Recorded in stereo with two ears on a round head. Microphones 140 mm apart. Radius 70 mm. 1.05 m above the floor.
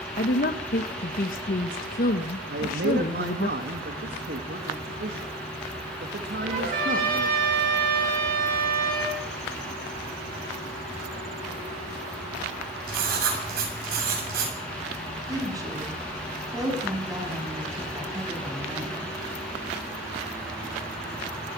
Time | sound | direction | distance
0.2 | a woman speaking | 60° left (ahead or behind) | 1.1 m
2.5 | a man speaking | 70° right (ahead or behind) | 1.9 m
6.4 | a trumpet | 65° right (ahead or behind) | 9.5 m
12.9 | writing | 65° right (ahead or behind) | 7.5 m
15.3 | a woman speaking | 20° right (ahead or behind) | 6.5 m